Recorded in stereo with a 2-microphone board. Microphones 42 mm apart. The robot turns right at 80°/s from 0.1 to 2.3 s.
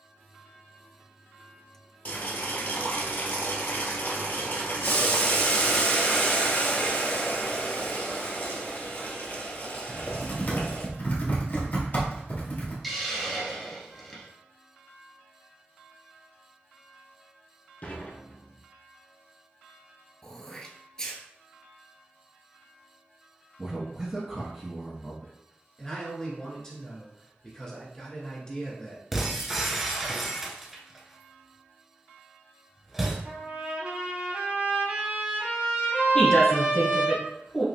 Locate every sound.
2.0 s boiling: 40° left (ahead or behind), 0.9 m; by 5.8 s 55° left (ahead or behind), 0.9 m
4.8 s boiling: 55° left (ahead or behind), 1.0 m
9.9 s typing on a keyboard: 55° left (ahead or behind), 1.7 m
12.8 s a hiss: 5° left (ahead or behind), 1.4 m
17.8 s dishes clattering: 40° left (ahead or behind), 1.4 m
20.2 s throat clearing: 20° left (ahead or behind), 0.7 m
23.6 s a man speaking: 15° right (ahead or behind), 1.6 m
25.8 s a man speaking: 20° left (ahead or behind), 1.2 m
29.1 s breaking glass: 5° right (ahead or behind), 1.0 m
33.2 s a trumpet: 35° right (ahead or behind), 1.9 m
36.1 s a woman speaking: 10° left (ahead or behind), 1.2 m